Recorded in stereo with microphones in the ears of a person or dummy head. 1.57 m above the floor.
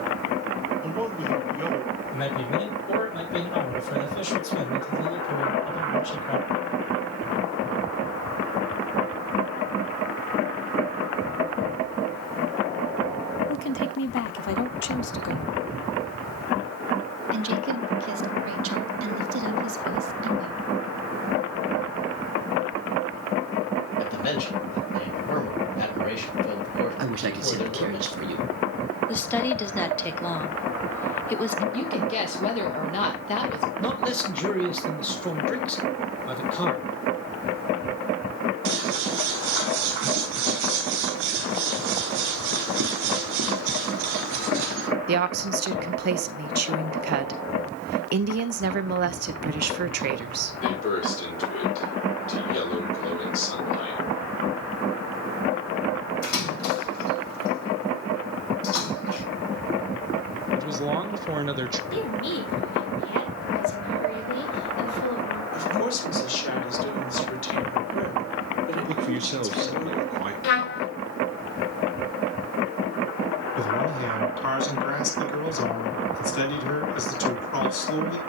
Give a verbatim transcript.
It might be mid, or it might be an hour for the official swim into the lagoon of Aruchi Park. Who can take me back if I don't choose to go? And Jacob kissed Rachel and lifted up his face and wept. At the mention of that name, a murmur of admiration filled the court. I wish I could sit in the carriage for you. The study does not take long. It was. You can guess whether or not that was not less injurious than the strong drinks by the car. The oxen stood complacently chewing the cud. Indians never molested British fur traders. We burst into it, into yellow glowing sunlight. It was long before another train. Dear me, yet, rising hurriedly and full of warmth. Of course Missus Shad is doing this to retain her word, but it look for yourselves, somebody quite. With one hand, Tarzan grasped the girl's arm and steadied her as the two crawled slowly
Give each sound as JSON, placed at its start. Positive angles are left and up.
{"t": 0.8, "sound": "a man speaking", "side_deg": -5, "distance_m": 1.9}
{"t": 2.1, "sound": "a man speaking", "side_deg": 70, "distance_m": 5.5}
{"t": 13.5, "sound": "a woman speaking", "side_deg": 65, "distance_m": 0.9}
{"t": 17.3, "sound": "a woman speaking", "side_deg": -75, "distance_m": 1.2}
{"t": 24.0, "sound": "a man speaking", "side_deg": 45, "distance_m": 6.0}
{"t": 27.0, "sound": "a man speaking", "side_deg": -70, "distance_m": 1.1}
{"t": 29.1, "sound": "a woman speaking", "side_deg": 10, "distance_m": 0.7}
{"t": 31.7, "sound": "a woman speaking", "side_deg": 40, "distance_m": 1.7}
{"t": 33.8, "sound": "a man speaking", "side_deg": 10, "distance_m": 1.6}
{"t": 38.6, "sound": "scissors", "side_deg": -70, "distance_m": 1.3}
{"t": 45.1, "sound": "a woman speaking", "side_deg": -50, "distance_m": 0.6}
{"t": 50.6, "sound": "a man speaking", "side_deg": 40, "distance_m": 6.0}
{"t": 56.2, "sound": "a splash", "side_deg": 60, "distance_m": 6.0}
{"t": 60.5, "sound": "a man speaking", "side_deg": -25, "distance_m": 0.7}
{"t": 61.9, "sound": "a woman speaking", "side_deg": 60, "distance_m": 2.0}
{"t": 65.5, "sound": "a woman speaking", "side_deg": 85, "distance_m": 3.0}
{"t": 68.9, "sound": "a man speaking", "side_deg": -35, "distance_m": 0.5}
{"t": 70.4, "sound": "a trumpet", "side_deg": 60, "distance_m": 1.0}
{"t": 73.6, "sound": "a man speaking", "side_deg": 85, "distance_m": 4.5}